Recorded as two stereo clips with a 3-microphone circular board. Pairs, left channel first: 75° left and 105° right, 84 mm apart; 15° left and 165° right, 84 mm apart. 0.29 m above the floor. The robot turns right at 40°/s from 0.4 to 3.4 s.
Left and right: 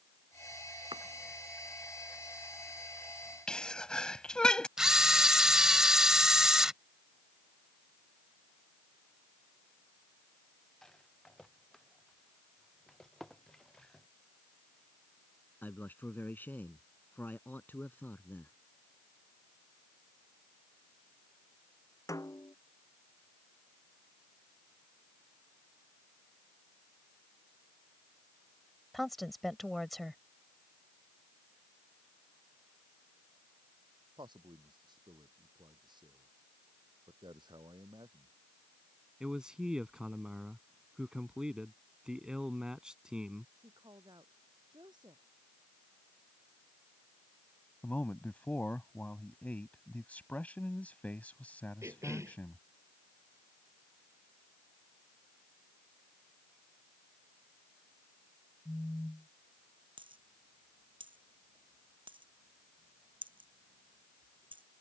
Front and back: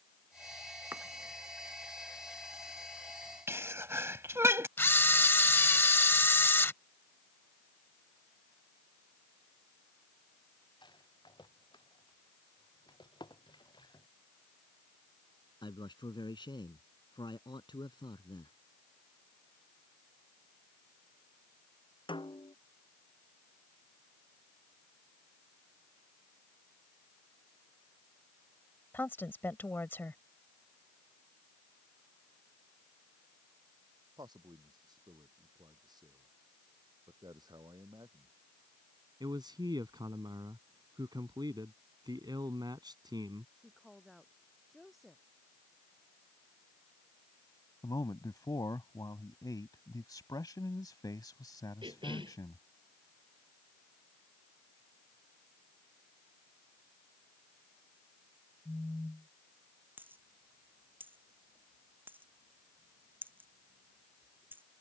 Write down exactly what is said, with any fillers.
I blushed for very shame, for I ought to have thought of that. Constance bent towards her. Possibly, Mister Spilett, replied the sailor, but that is how I imagine it. It was he of Connemara who completed the ill-matched team. He called out, Joseph! A moment before, while he ate, the expression in his face was satisfaction.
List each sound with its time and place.
0.9 s chopping: 100° right; by 1.0 s 95° right
3.5 s a sneeze: 150° left
4.8 s a camera shutter: 25° right
10.8 s a rattle: 10° right
15.6 s a man speaking: 10° left
22.1 s a snare drum: 25° left
28.9 s a woman speaking: 10° right
34.2 s a man speaking: 130° right
39.2 s a man speaking: 175° left
43.5 s a woman speaking: 75° right
47.8 s a man speaking: 10° left
51.8 s a cough: 160° right
58.6 s a phone buzzing: 55° left
60.0 s a dropped coin: 100° right